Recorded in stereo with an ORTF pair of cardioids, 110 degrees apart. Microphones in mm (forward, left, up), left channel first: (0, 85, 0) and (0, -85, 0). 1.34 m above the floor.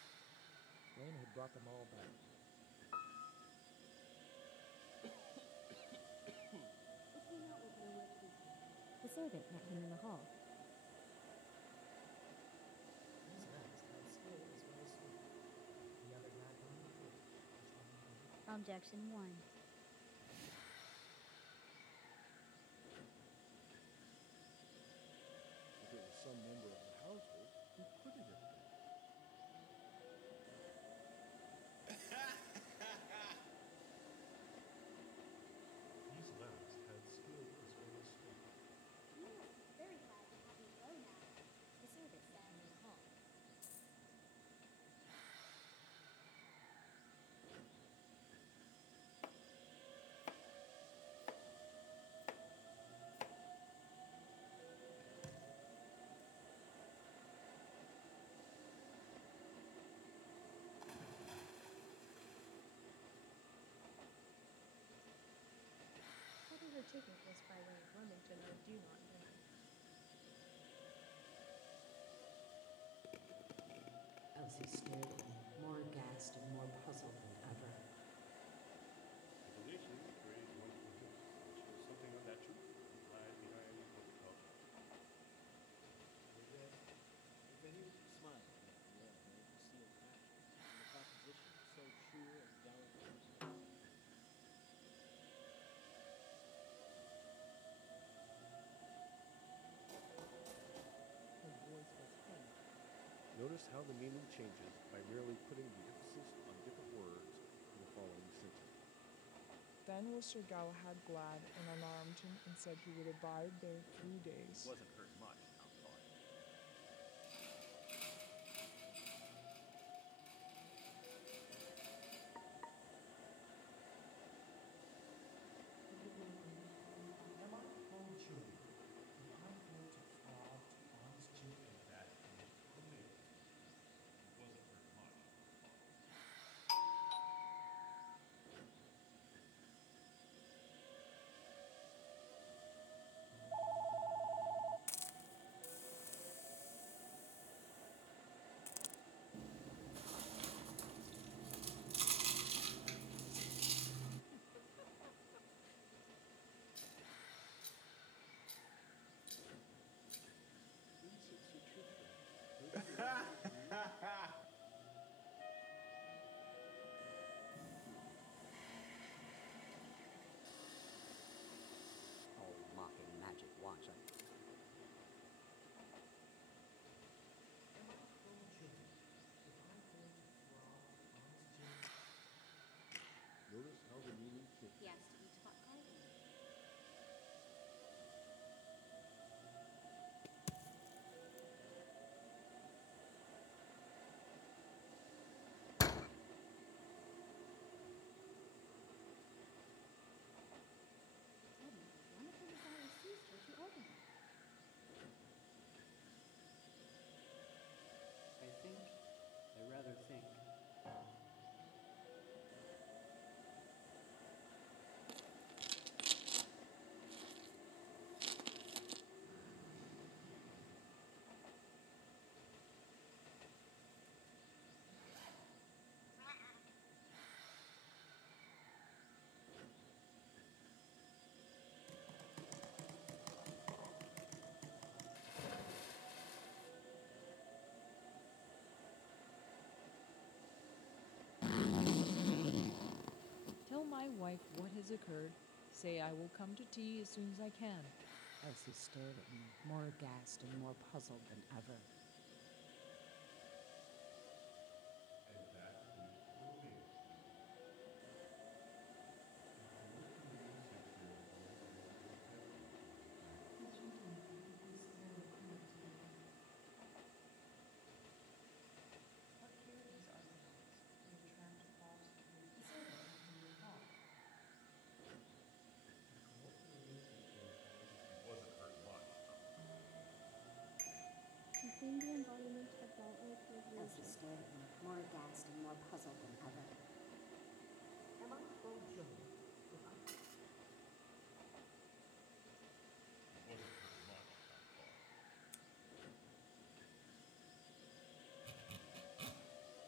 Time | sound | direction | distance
1.0 | a man speaking | 35° right | 0.7 m
2.9 | a piano | 35° left | 0.9 m
5.0 | a cough | 35° right | 1.4 m
7.1 | a woman speaking | 30° left | 3 m
9.0 | a woman speaking | 10° left | 0.5 m
13.3 | a man speaking | 25° right | 5.5 m
18.5 | a woman speaking | 5° right | 0.7 m
20.1 | a whoosh | 65° right | 2 m
25.8 | a man speaking | 55° right | 1.1 m
31.9 | laughter | 60° right | 1.1 m
36.1 | a man speaking | 10° left | 4.5 m
39.1 | a woman speaking | straight ahead | 3.5 m
41.8 | a woman speaking | straight ahead | 2.5 m
43.6 | a dropped coin | 65° left | 3 m
49.2 | chopping | 45° left | 1.0 m
55.0 | a crack | 5° right | 9.5 m
60.8 | a splash | 5° right | 3.5 m
66.5 | a woman speaking | 70° right | 1.7 m
73.0 | chewing | 65° left | 2.5 m
74.3 | a woman speaking | 65° right | 5 m
79.5 | a man speaking | 55° left | 3 m
86.3 | a man speaking | 70° left | 4 m
88.0 | a man speaking | 35° left | 2.5 m
93.4 | a snare drum | 10° left | 0.5 m
99.9 | running footsteps | 45° right | 9.5 m
101.4 | a woman speaking | 10° left | 1.0 m
103.3 | a man speaking | 50° right | 0.8 m
109.9 | a woman speaking | 60° left | 0.6 m
114.5 | a man speaking | 15° left | 2.5 m
117.2 | a rattle | 5° left | 8 m
122.3 | frying | 5° left | 2 m
125.9 | a woman speaking | 30° left | 4.5 m
127.4 | a man speaking | 35° right | 7.5 m
131.6 | a man speaking | 5° right | 10 m
134.2 | a man speaking | 40° right | 7.5 m
136.7 | a doorbell | 45° left | 1.2 m
143.3 | a phone ringing | 25° right | 0.5 m
144.9 | a hiss | 15° left | 0.6 m
149.3 | chewing | 35° right | 0.7 m
154.3 | a giggle | 60° left | 0.9 m
156.8 | a dropped coin | 5° left | 4 m
161.0 | a man speaking | 50° left | 3 m
162.7 | laughter | 15° right | 0.7 m
165.4 | a flute | 60° left | 8 m
167.5 | a toilet flushing | straight ahead | 6.5 m
170.4 | sawing | 25° left | 1.8 m
172.4 | a man speaking | 30° left | 0.5 m
174.1 | a camera shutter | 60° left | 3.5 m
177.8 | a man speaking | 65° left | 6.5 m
181.8 | a camera shutter | 15° left | 6 m
183.5 | a man speaking | 25° left | 1.6 m
184.8 | a woman speaking | 60° left | 3 m
190.2 | a crack | 40° left | 1.1 m
195.8 | a door slam | 20° left | 0.7 m
201.6 | a woman speaking | straight ahead | 3 m
208.4 | a man speaking | 50° left | 3.5 m
210.8 | a piano | 10° right | 3 m
215.1 | a rattle | 35° right | 0.7 m
219.2 | a zipper | 65° right | 9.5 m
226.2 | a cat meowing | 20° left | 1.5 m
231.9 | typing on a keyboard | 60° right | 6.5 m
235.2 | a splash | 70° left | 5 m
241.4 | a zipper | 30° left | 0.8 m
243.7 | a woman speaking | 35° left | 0.7 m
248.4 | a woman speaking | 70° right | 1.1 m
255.3 | a man speaking | 60° right | 8 m
259.6 | a man speaking | 55° right | 8.5 m
263.6 | a woman speaking | 10° left | 8.5 m
269.4 | a woman speaking | 5° right | 8.5 m
272.6 | a woman speaking | 35° left | 9 m
276.1 | a man speaking | 5° left | 8.5 m
278.1 | a man speaking | 15° left | 7 m
279.6 | a bicycle bell | 60° right | 7.5 m
281.6 | a woman speaking | 30° right | 0.5 m
283.8 | a woman speaking | 15° left | 4.5 m
288.2 | a man speaking | 15° right | 4 m
290.1 | dishes clattering | 65° right | 3 m
293.3 | a man speaking | 45° left | 6.5 m
295.5 | scissors | 15° left | 0.5 m
298.4 | a zipper | 35° right | 3 m